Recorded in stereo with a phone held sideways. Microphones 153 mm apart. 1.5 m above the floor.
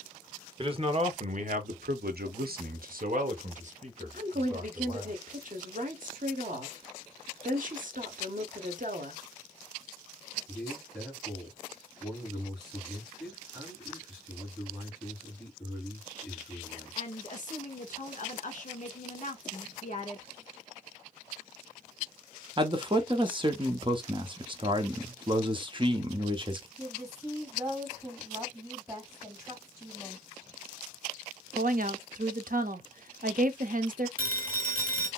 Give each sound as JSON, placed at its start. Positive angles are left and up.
{"t": 0.6, "sound": "a man speaking", "side_deg": -35, "distance_m": 1.0}
{"t": 4.1, "sound": "a woman speaking", "side_deg": -60, "distance_m": 1.3}
{"t": 10.5, "sound": "a man speaking", "side_deg": 0, "distance_m": 2.0}
{"t": 16.9, "sound": "a woman speaking", "side_deg": 50, "distance_m": 1.3}
{"t": 22.6, "sound": "a man speaking", "side_deg": -35, "distance_m": 0.7}
{"t": 26.8, "sound": "a woman speaking", "side_deg": -10, "distance_m": 2.5}
{"t": 31.6, "sound": "a woman speaking", "side_deg": -65, "distance_m": 0.6}
{"t": 34.2, "sound": "a phone ringing", "side_deg": -75, "distance_m": 2.5}